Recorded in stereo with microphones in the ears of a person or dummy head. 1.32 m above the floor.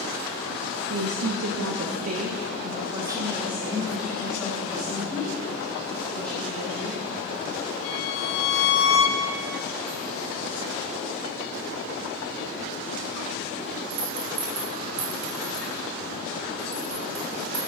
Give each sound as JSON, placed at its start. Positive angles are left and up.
{"t": 0.9, "sound": "a woman speaking", "side_deg": -70, "distance_m": 0.7}
{"t": 7.8, "sound": "a violin", "side_deg": 70, "distance_m": 0.7}
{"t": 13.9, "sound": "a rattle", "side_deg": -80, "distance_m": 2.5}